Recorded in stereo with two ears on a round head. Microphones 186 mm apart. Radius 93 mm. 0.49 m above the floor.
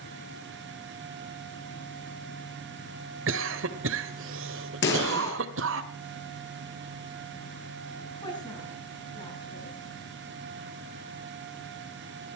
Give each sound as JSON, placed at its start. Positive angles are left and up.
{"t": 3.3, "sound": "a cough", "side_deg": -65, "distance_m": 1.8}
{"t": 4.8, "sound": "a pop", "side_deg": 60, "distance_m": 9.0}
{"t": 8.0, "sound": "a woman speaking", "side_deg": 25, "distance_m": 6.0}